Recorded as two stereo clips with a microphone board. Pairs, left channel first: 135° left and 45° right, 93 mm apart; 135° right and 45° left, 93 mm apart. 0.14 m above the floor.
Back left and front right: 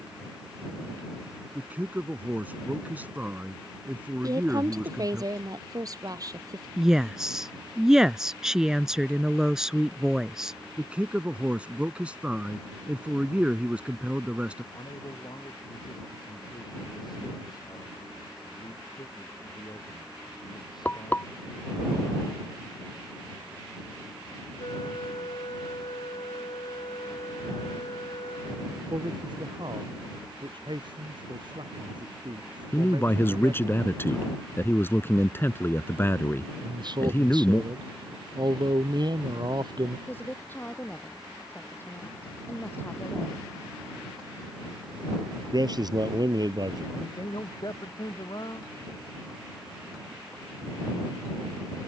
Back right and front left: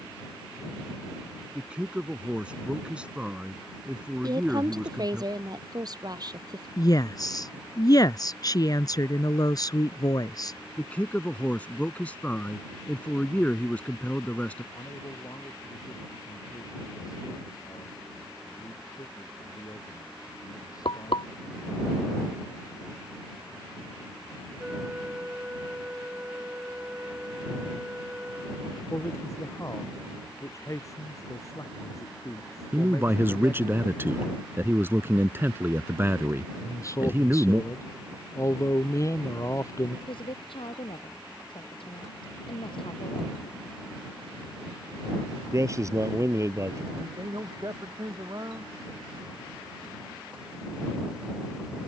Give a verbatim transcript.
The kick of a horse broke his thigh, and for a year he had come to the grazer in that first rush of fifty. Yes, yes, she answered in a low, sweet voice. The kick of a horse broke his thigh, and for a year he was compelled to rest upon it. Unable longer to resist the temptation of the seal of his heart, he quickly through the opening, and then started. For it is the heart which hastens or slackens its beats. He knew by his rigid attitude that he was looking intently at the battery, and, and he knew more. Although men are often... It was a bit tired than ever, felt the tonight, and must have their way. Dress is not limited by... Ain't no separate things around?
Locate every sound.
1.6 s a man speaking: 10° right
4.2 s a woman speaking: 5° left
6.8 s a woman speaking: 125° right
10.8 s a man speaking: 95° right
14.7 s a man speaking: 175° left
20.9 s frying: 155° right
24.6 s a flute: 120° left
28.9 s a man speaking: 80° right
32.7 s a man speaking: 90° left
36.6 s a man speaking: 80° right
40.1 s a woman speaking: 155° right
45.5 s a man speaking: 5° right
46.9 s a man speaking: 90° left